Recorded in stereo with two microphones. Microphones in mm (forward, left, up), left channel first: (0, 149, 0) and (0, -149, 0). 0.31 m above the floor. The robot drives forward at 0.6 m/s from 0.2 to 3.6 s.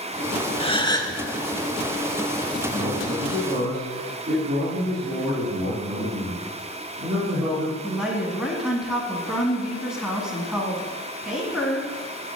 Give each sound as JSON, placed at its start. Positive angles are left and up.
{"t": 0.6, "sound": "a gasp", "side_deg": 20, "distance_m": 0.5}
{"t": 2.7, "sound": "a man speaking", "side_deg": -70, "distance_m": 3.0}
{"t": 7.8, "sound": "a woman speaking", "side_deg": 0, "distance_m": 2.0}